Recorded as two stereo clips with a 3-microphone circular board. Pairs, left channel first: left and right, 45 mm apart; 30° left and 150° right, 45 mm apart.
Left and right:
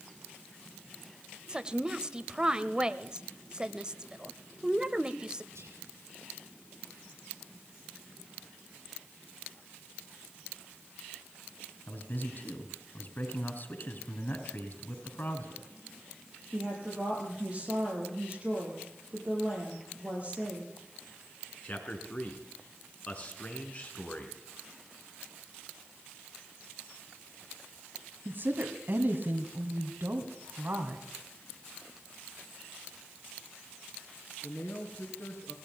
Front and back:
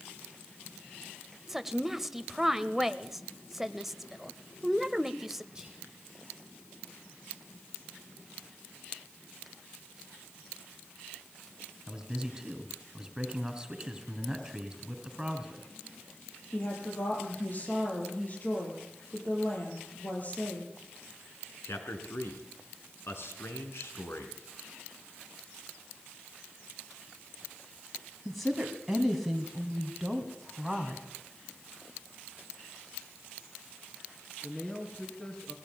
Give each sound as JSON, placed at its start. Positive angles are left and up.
{"t": 1.5, "sound": "a woman speaking", "azimuth_deg": -80, "distance_m": 0.9}
{"t": 5.5, "sound": "whispering", "azimuth_deg": -75, "distance_m": 8.0}
{"t": 11.9, "sound": "a man speaking", "azimuth_deg": 135, "distance_m": 4.0}
{"t": 16.5, "sound": "a woman speaking", "azimuth_deg": -25, "distance_m": 7.0}
{"t": 21.6, "sound": "a man speaking", "azimuth_deg": 35, "distance_m": 3.5}
{"t": 28.2, "sound": "a woman speaking", "azimuth_deg": -65, "distance_m": 1.9}
{"t": 34.4, "sound": "a man speaking", "azimuth_deg": 95, "distance_m": 3.5}